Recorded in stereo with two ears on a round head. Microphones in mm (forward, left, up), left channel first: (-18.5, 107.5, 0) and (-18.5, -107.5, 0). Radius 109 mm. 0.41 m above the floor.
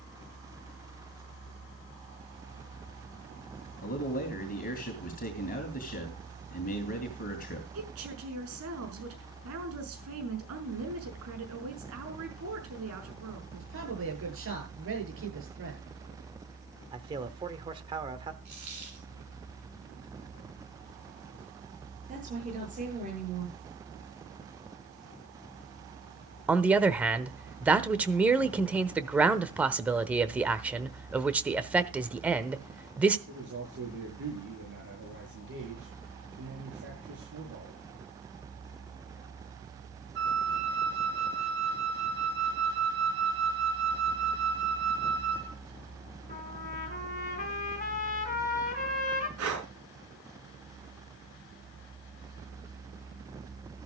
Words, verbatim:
A little later, the airship was taken out of the shed and made ready for a trip. Picture to yourselves what boundless fame and unlimited credit awaits our report to the outer world. It's probably a good shot, ready to keep his threat. I feel a forty horsepower of hub. That's why he don't sail her anymore. On the other hand, that which merely contains the ground of possibility of the action, of which the effect is the end, this it is also their duty, when not otherwise engaged, to manufacture snowballs.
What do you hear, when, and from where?
3.8 s a man speaking: 40° left (ahead or behind), 3 m
7.8 s a woman speaking: 70° right (ahead or behind), 5.5 m
13.5 s a man speaking: 60° right (ahead or behind), 9 m
16.9 s a man speaking: 20° right (ahead or behind), 1.1 m
18.4 s a dropped coin: 80° right, 9.5 m
22.1 s a woman speaking: 35° right (ahead or behind), 9 m
26.5 s a man speaking: 5° right (ahead or behind), 1.0 m
33.3 s a man speaking: 55° right (ahead or behind), 6 m
40.1 s a flute: 55° right (ahead or behind), 4.5 m
46.3 s a trumpet: 35° left (ahead or behind), 3 m
49.4 s breathing: 65° right (ahead or behind), 5.5 m